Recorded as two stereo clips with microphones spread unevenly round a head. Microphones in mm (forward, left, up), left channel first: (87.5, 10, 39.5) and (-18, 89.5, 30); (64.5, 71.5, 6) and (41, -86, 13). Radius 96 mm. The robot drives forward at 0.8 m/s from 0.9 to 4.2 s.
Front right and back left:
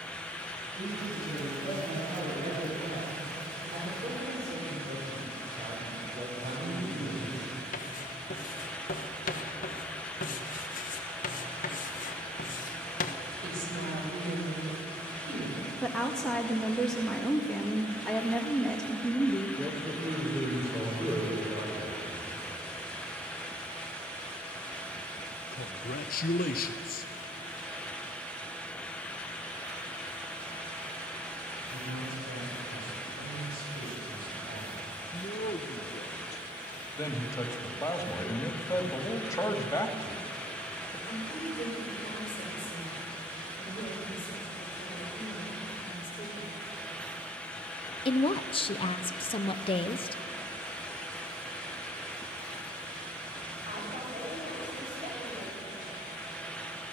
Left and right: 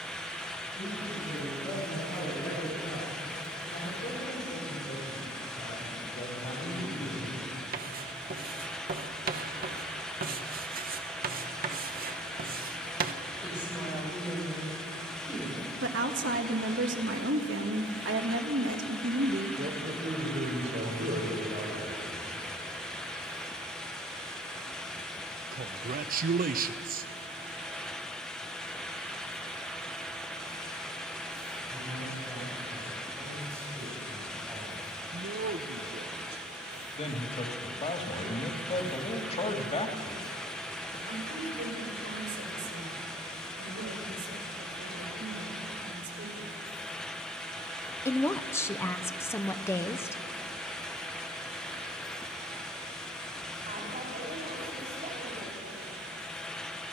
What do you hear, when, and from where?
0.8 s a man speaking: 115° left, 9.5 m; by 3.1 s 125° left, 10.5 m
3.7 s a man speaking: 110° left, 5 m; by 7.4 s 115° left, 5 m
6.4 s a man speaking: 135° left, 8 m
7.7 s writing: 70° right, 1.1 m
13.4 s a woman speaking: 155° left, 6.5 m
15.8 s a woman speaking: 125° right, 1.7 m
19.6 s a man speaking: 140° right, 5 m
25.5 s a man speaking: 65° right, 0.5 m
31.7 s a man speaking: 165° left, 6.5 m
35.1 s a man speaking: 85° right, 1.0 m
37.0 s a man speaking: 30° left, 2.5 m
41.1 s a woman speaking: 100° right, 5 m
48.0 s a woman speaking: 10° left, 0.7 m
53.6 s a woman speaking: 150° right, 6 m